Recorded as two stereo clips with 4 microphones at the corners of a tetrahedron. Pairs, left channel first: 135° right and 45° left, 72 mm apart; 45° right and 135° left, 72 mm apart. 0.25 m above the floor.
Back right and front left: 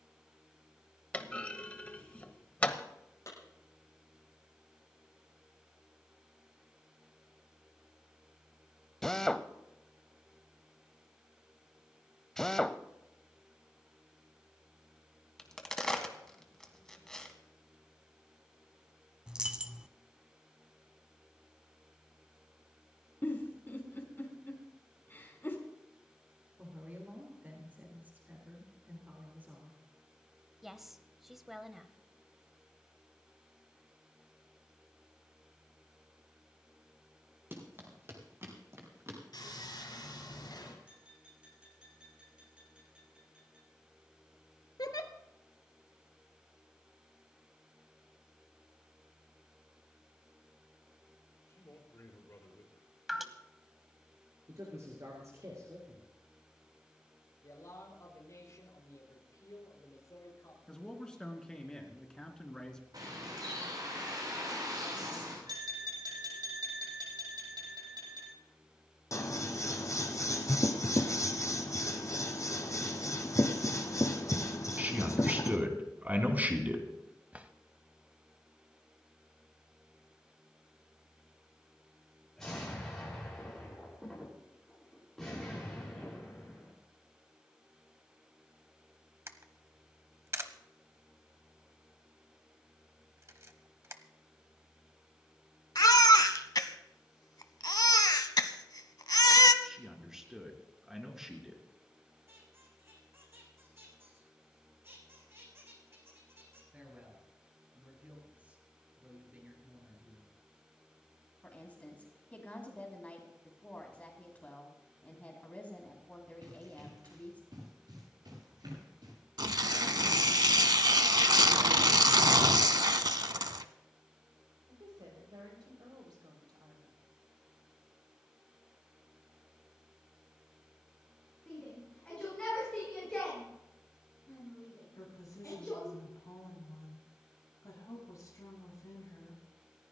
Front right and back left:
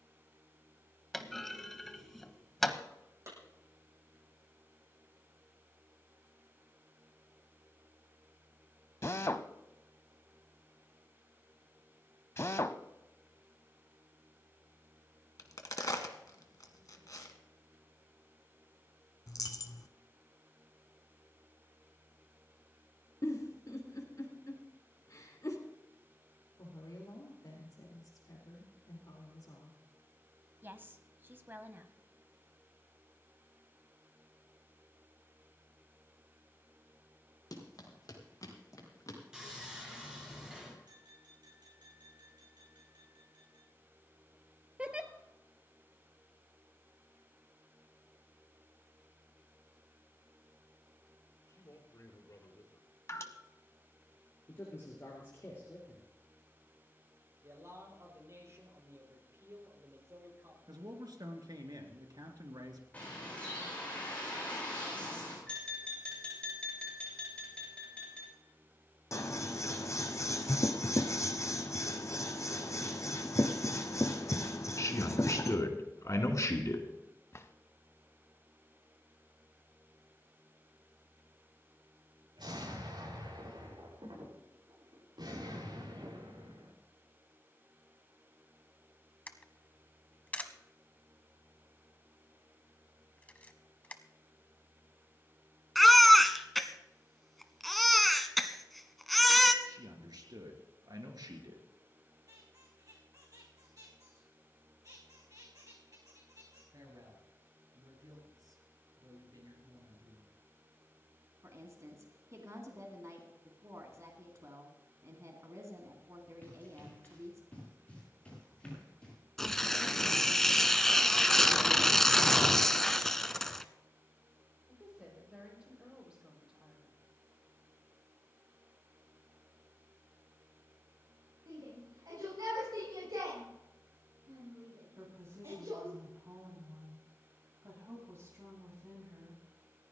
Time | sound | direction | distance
1.1 | a clunk | 125° right | 1.1 m
3.3 | a clap | straight behind | 8.5 m
9.0 | a drill | 55° right | 0.6 m
15.4 | a crack | 55° right | 1.8 m
19.3 | a dropped coin | 30° right | 0.9 m
23.2 | a giggle | 80° right | 3 m
26.6 | a woman speaking | 20° right | 4 m
30.6 | a woman speaking | 130° left | 1.0 m
37.5 | running footsteps | 10° right | 4.5 m
39.3 | sawing | 145° right | 7.5 m
40.8 | tapping | 120° left | 8 m
44.8 | a giggle | 155° right | 1.1 m
51.5 | a man speaking | 85° right | 5 m
53.1 | dripping | 40° right | 1.2 m
54.5 | a man speaking | 5° left | 4 m
57.4 | a man speaking | 175° right | 5 m
60.7 | a man speaking | 145° left | 2.5 m
62.9 | a bird | 25° left | 9.5 m
65.5 | tapping | 30° left | 8 m
69.1 | scissors | 90° right | 1.8 m
74.8 | a man speaking | 15° right | 2.5 m
77.3 | a drawer | 15° right | 0.7 m
82.4 | an explosion | 145° left | 9.5 m
89.3 | a camera shutter | 15° left | 1.0 m
95.8 | a baby crying | 135° right | 0.9 m
99.6 | a man speaking | 130° left | 3 m
102.3 | a squeak | 100° left | 3 m
106.7 | a man speaking | 115° left | 6 m
111.4 | a woman speaking | 160° left | 2 m
116.4 | running footsteps | 20° left | 9 m
119.4 | tearing paper | 40° left | 0.7 m
124.7 | a woman speaking | 60° left | 6 m
131.5 | a shout | 150° left | 5 m
134.9 | a woman speaking | 175° right | 8.5 m